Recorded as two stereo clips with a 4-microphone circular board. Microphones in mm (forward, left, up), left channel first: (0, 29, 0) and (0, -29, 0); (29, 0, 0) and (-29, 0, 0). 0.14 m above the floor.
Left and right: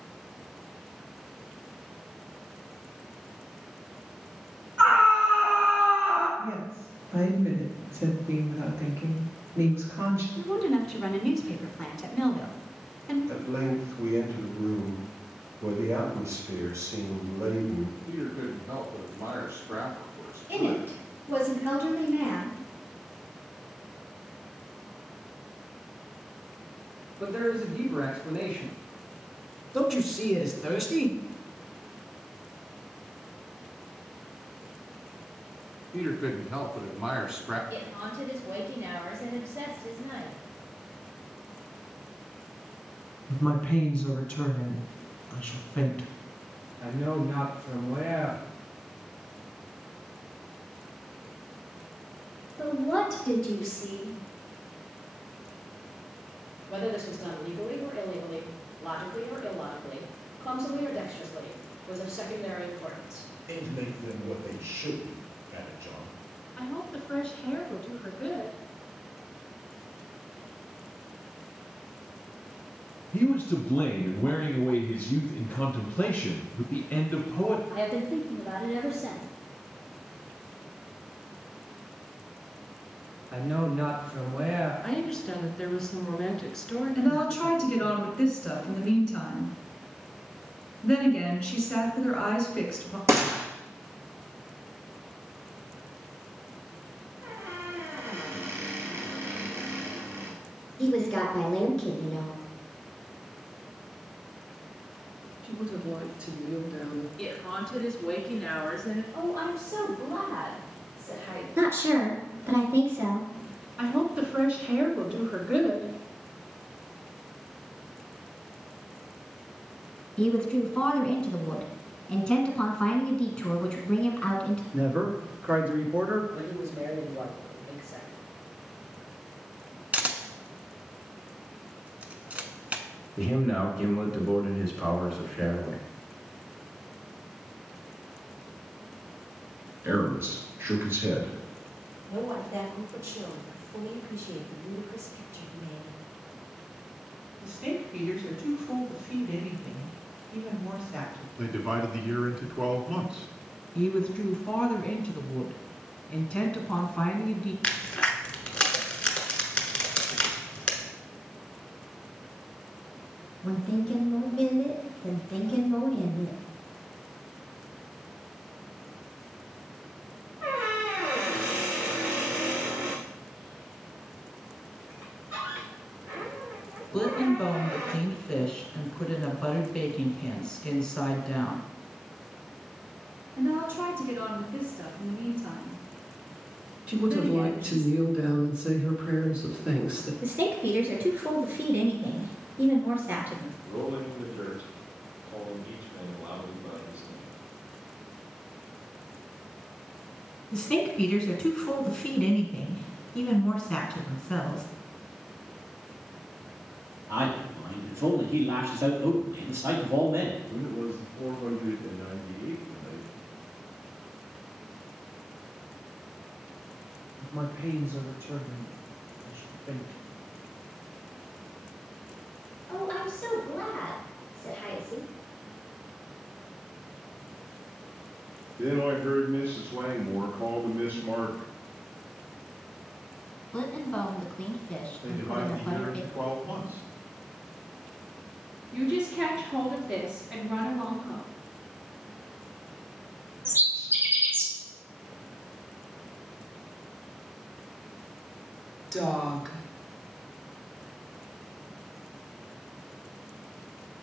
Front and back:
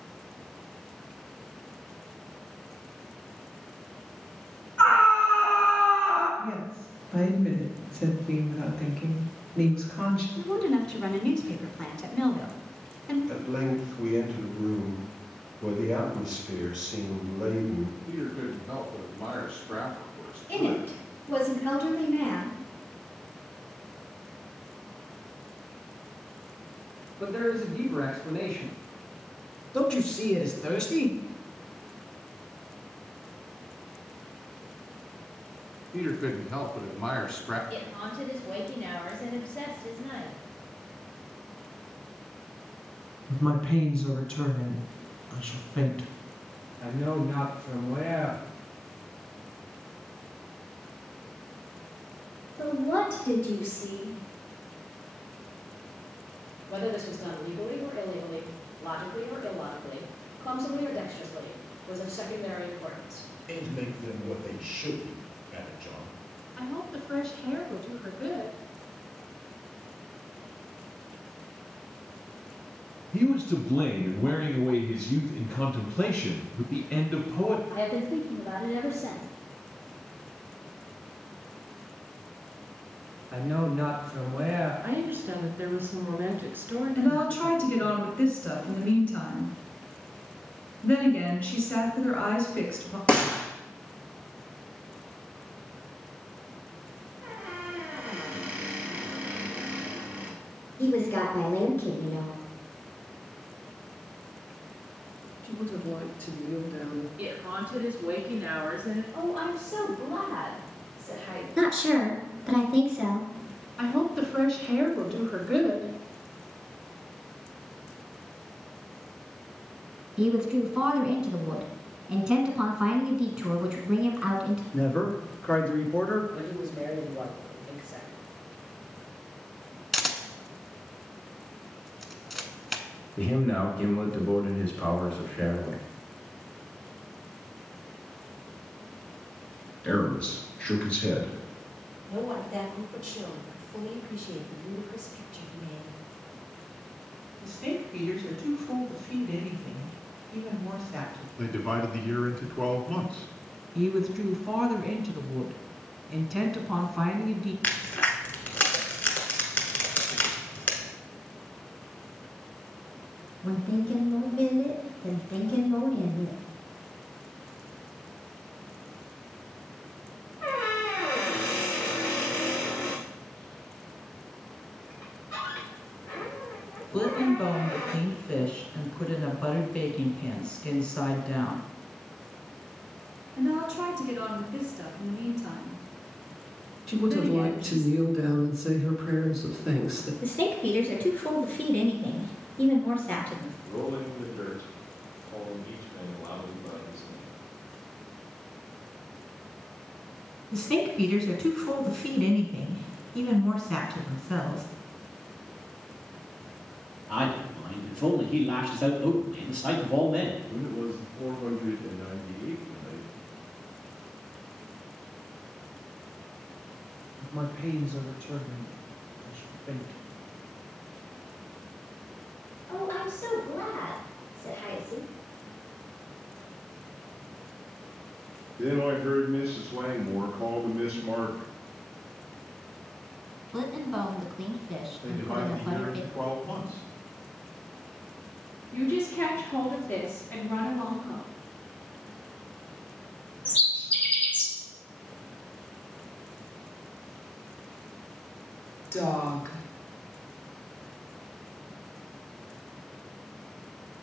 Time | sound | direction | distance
4.8 | a scream | 35° right | 2.0 m
6.4 | a woman speaking | 75° right | 2.5 m
10.4 | a woman speaking | 5° left | 1.2 m
13.3 | a man speaking | 90° right | 2.5 m
18.1 | a man speaking | 70° right | 2.5 m
20.5 | a woman speaking | 50° right | 3.5 m
27.2 | a man speaking | 65° right | 1.3 m
29.7 | a man speaking | straight ahead | 1.2 m
35.9 | a man speaking | 45° right | 1.1 m
37.7 | a woman speaking | 65° right | 3 m
43.3 | a woman speaking | 45° left | 1.6 m
46.8 | a man speaking | 70° right | 3 m
52.6 | a woman speaking | 5° left | 1.9 m
56.7 | a woman speaking | 25° right | 2.5 m
63.5 | a man speaking | 85° right | 2.5 m
66.6 | a woman speaking | 50° left | 1.3 m
73.1 | a man speaking | 45° left | 1.2 m
77.7 | a woman speaking | 25° right | 2 m
83.3 | a man speaking | 110° right | 1.1 m
84.8 | a woman speaking | 175° left | 1.6 m
87.0 | a woman speaking | 20° left | 1.9 m
93.1 | a gunshot | 70° right | 2.5 m
97.2 | a squeak | 115° right | 1.9 m
100.8 | a woman speaking | 15° left | 2 m
105.4 | a woman speaking | 35° right | 1.7 m
107.2 | a woman speaking | 165° left | 1.7 m
109.1 | a woman speaking | 80° right | 3 m
111.6 | a woman speaking | 90° right | 1.8 m
113.8 | a woman speaking | 70° right | 1.5 m
120.2 | a woman speaking | 130° left | 1.1 m
124.7 | a man speaking | 55° right | 1.3 m
126.3 | a man speaking | 80° right | 3 m
129.9 | a camera shutter | 85° right | 0.6 m
133.2 | a man speaking | 15° right | 1.8 m
139.8 | a man speaking | 65° right | 1.9 m
142.1 | a woman speaking | 75° right | 3.5 m
147.4 | a woman speaking | 65° right | 1.6 m
151.4 | a man speaking | 40° right | 1.1 m
153.8 | a woman speaking | 95° left | 1.0 m
157.6 | a crack | 30° left | 1.0 m
163.4 | a woman speaking | 30° left | 1.6 m
170.4 | a squeak | 40° right | 3 m
176.9 | a woman speaking | 35° left | 1.2 m
183.4 | a woman speaking | 100° right | 1.6 m
186.9 | a woman speaking | 90° right | 1.5 m
190.2 | a woman speaking | 50° right | 1.8 m
193.7 | a man speaking | 35° right | 3.5 m
200.5 | a woman speaking | 60° left | 1.6 m
207.1 | a man speaking | 75° right | 2.5 m
210.5 | a man speaking | 70° right | 3.5 m
217.2 | a woman speaking | 65° right | 2.5 m
222.7 | a woman speaking | 25° left | 1.9 m
228.6 | a man speaking | 95° right | 1.6 m
233.5 | a woman speaking | 95° left | 1.1 m
235.0 | a man speaking | 50° right | 3.5 m
238.7 | a woman speaking | 25° right | 2.5 m
243.4 | a bird | 55° right | 1.4 m
248.9 | a woman speaking | 5° left | 1.7 m